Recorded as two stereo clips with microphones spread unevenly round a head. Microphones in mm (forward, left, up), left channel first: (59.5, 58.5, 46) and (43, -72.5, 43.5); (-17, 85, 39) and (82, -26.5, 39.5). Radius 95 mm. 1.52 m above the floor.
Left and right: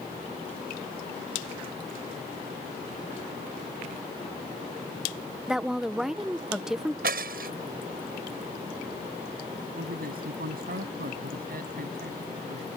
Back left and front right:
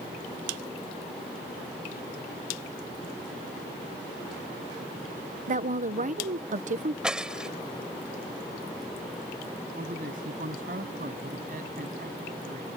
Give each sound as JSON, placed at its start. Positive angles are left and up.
{"t": 5.5, "sound": "a woman speaking", "azimuth_deg": -10}
{"t": 7.0, "sound": "breaking glass", "azimuth_deg": -135}
{"t": 9.8, "sound": "a man speaking", "azimuth_deg": -95}